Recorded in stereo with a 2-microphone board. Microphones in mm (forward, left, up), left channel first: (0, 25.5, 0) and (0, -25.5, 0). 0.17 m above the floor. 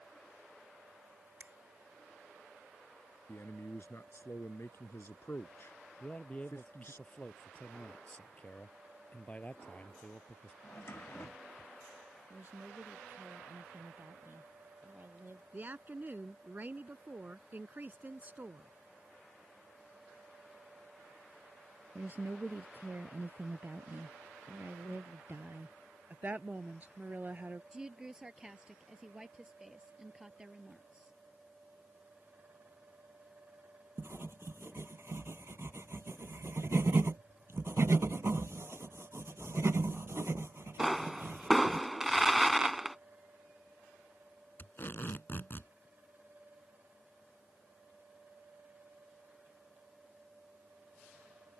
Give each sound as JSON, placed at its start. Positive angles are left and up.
{"t": 1.4, "sound": "a finger snap", "side_deg": -30}
{"t": 3.3, "sound": "a man speaking", "side_deg": 55}
{"t": 6.0, "sound": "a man speaking", "side_deg": 25}
{"t": 10.6, "sound": "a drawer", "side_deg": 50}
{"t": 12.3, "sound": "a woman speaking", "side_deg": -45}
{"t": 15.5, "sound": "a woman speaking", "side_deg": -35}
{"t": 21.9, "sound": "a woman speaking", "side_deg": -45}
{"t": 26.1, "sound": "a woman speaking", "side_deg": -35}
{"t": 27.7, "sound": "a woman speaking", "side_deg": -15}
{"t": 34.0, "sound": "writing", "side_deg": -55}
{"t": 40.8, "sound": "a pop", "side_deg": -10}
{"t": 44.6, "sound": "tape being pulled", "side_deg": 45}